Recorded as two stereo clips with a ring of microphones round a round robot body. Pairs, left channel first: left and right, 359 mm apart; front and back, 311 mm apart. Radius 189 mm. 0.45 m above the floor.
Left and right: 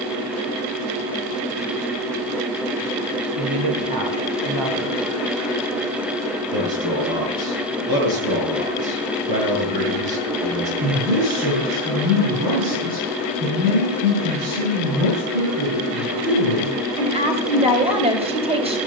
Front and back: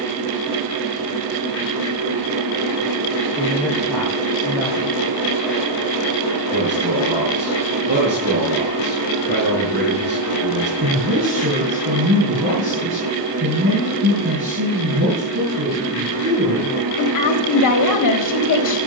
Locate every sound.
3.4 s a woman speaking: 80° right, 1.8 m
6.5 s a man speaking: 120° right, 7 m
10.8 s a man speaking: 120° right, 8.5 m
17.0 s a woman speaking: 15° right, 3 m